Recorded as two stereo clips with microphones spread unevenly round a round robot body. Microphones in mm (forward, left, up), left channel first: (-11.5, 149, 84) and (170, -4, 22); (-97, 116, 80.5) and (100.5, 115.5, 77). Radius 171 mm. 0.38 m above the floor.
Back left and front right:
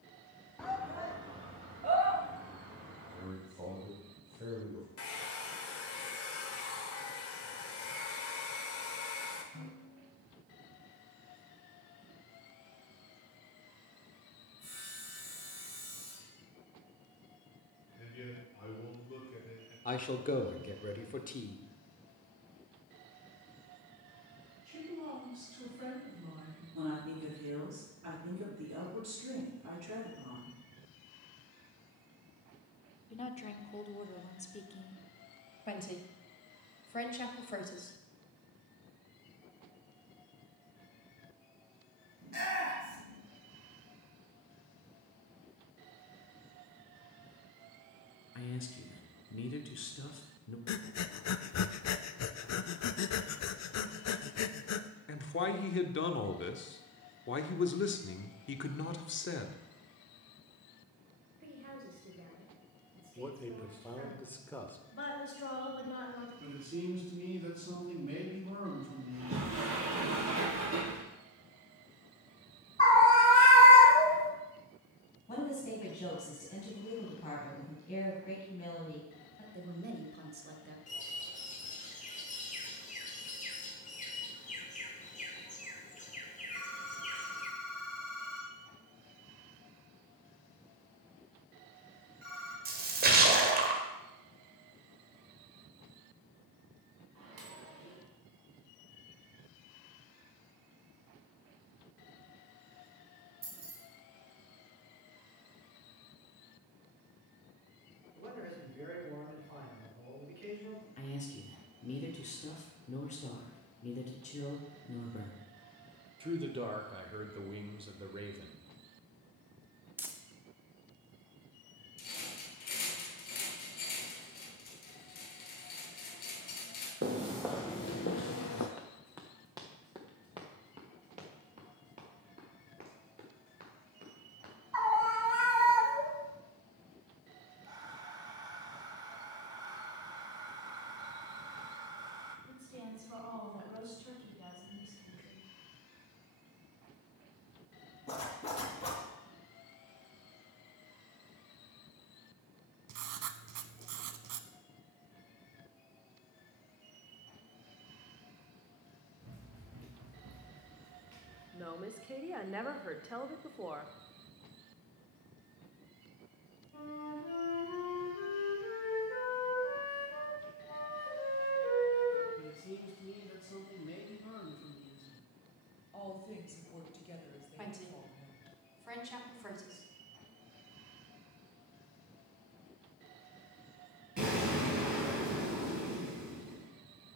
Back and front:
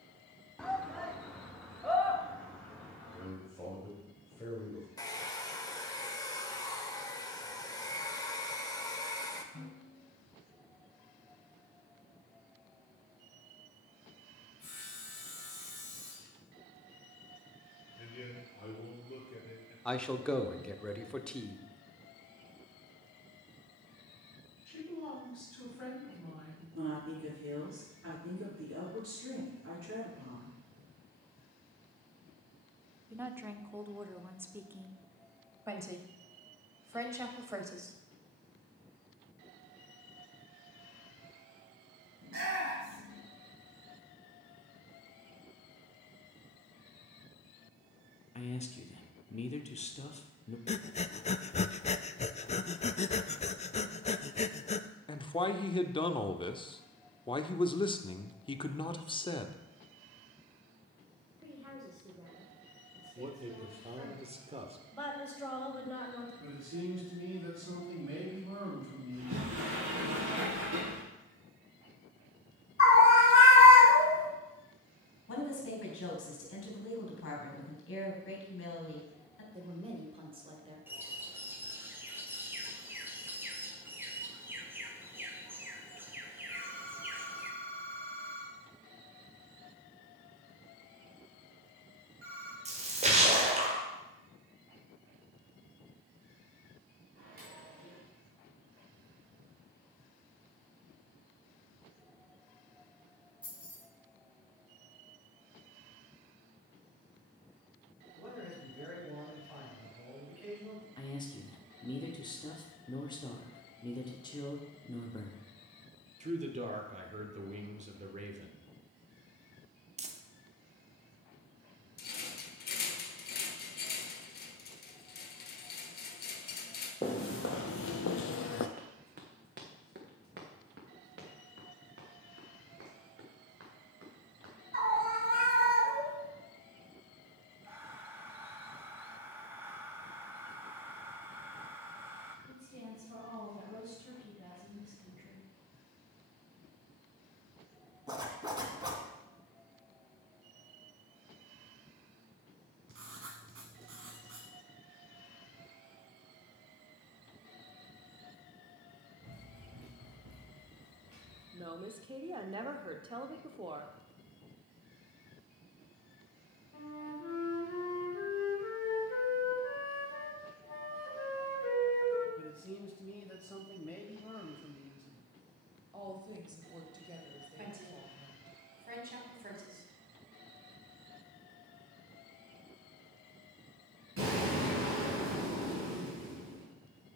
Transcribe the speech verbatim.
I shall go and get ready for tea. She belongs to a friend of mine. When I think of hills, I think of the upward strength I tread upon. Do not drink cold water when speaking. twenty. French apple fritters. I asked you that. Neither do stuff, no. And why he had done all this, why he was listening, he could not have said. What a profound disgust. But Mister All would not want to. It seems to me that something may be learned from these. One of his favorite jokes is to enter the legal department with an air of great humility. But there were many punks like that. I ask you that, neither to stuff nor starve, neither to chill nor burn. Through the dark I heard the wings of the raven. Stands for all that roast turkey does in this country. No, Miss Katie, I never heard tell of it before. Seems to me that something may be learned from these. All things have worked together as they have fall. French apple fritters.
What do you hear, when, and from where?
0.6 s a shout: 100° right, 0.9 m; by 3.2 s 90° right, 3 m
3.0 s a man speaking: 105° right, 2.5 m
5.0 s a hair dryer: 110° left, 1.4 m
9.5 s a snare drum: 105° right, 4 m
14.6 s sawing: 115° right, 3.5 m
18.0 s a man speaking: 175° left, 1.8 m
19.9 s a man speaking: 100° left, 1.0 m
24.6 s a woman speaking: 95° right, 3 m
26.7 s a woman speaking: 30° right, 5.5 m
33.1 s a woman speaking: 70° left, 1.1 m
35.7 s a woman speaking: 75° left, 1.9 m
42.2 s a shout: 5° left, 3.5 m
48.4 s a man speaking: 150° left, 1.1 m
50.7 s breathing: 120° left, 0.6 m
55.1 s a man speaking: 135° left, 0.9 m
61.4 s a woman speaking: 70° right, 1.5 m
63.1 s a man speaking: 40° left, 1.4 m
64.9 s a woman speaking: 95° left, 3 m
66.4 s a man speaking: 10° left, 4.5 m
69.1 s a sliding door: 10° right, 5 m
72.8 s a scream: 140° right, 3.5 m
75.3 s a woman speaking: 150° right, 3.5 m
79.5 s a woman speaking: 60° right, 1.5 m
80.9 s a bird: 75° left, 1.6 m
86.5 s a phone ringing: 20° right, 2.5 m
92.7 s a splash: 50° right, 1.5 m
97.2 s a microwave: 50° right, 2.5 m
103.4 s keys jangling: 85° right, 2.0 m
108.2 s a man speaking: 85° right, 4 m
111.0 s a man speaking: 170° right, 1.2 m
116.2 s a man speaking: 20° right, 1.2 m
120.0 s crumpling: 10° left, 1.0 m
122.0 s a rattle: 160° right, 1.3 m
127.0 s footsteps: 110° right, 0.6 m; by 128.7 s 165° left, 0.9 m
128.8 s running footsteps: 45° left, 2 m; by 134.5 s 10° left, 5 m
134.7 s a scream: 40° left, 3.5 m
137.6 s breathing: 70° right, 0.9 m
142.5 s a woman speaking: 60° right, 4.5 m
148.1 s a zipper: 70° left, 2.5 m
152.9 s writing: 50° right, 0.5 m
159.2 s running footsteps: 5° right, 3 m; by 161.4 s 25° right, 4 m
161.5 s a woman speaking: 5° right, 0.9 m
166.7 s a flute: 155° right, 2.5 m
172.4 s a man speaking: 95° left, 1.9 m
175.9 s a woman speaking: 65° left, 3 m
177.6 s a woman speaking: 45° left, 3 m
184.2 s an explosion: 10° left, 5.5 m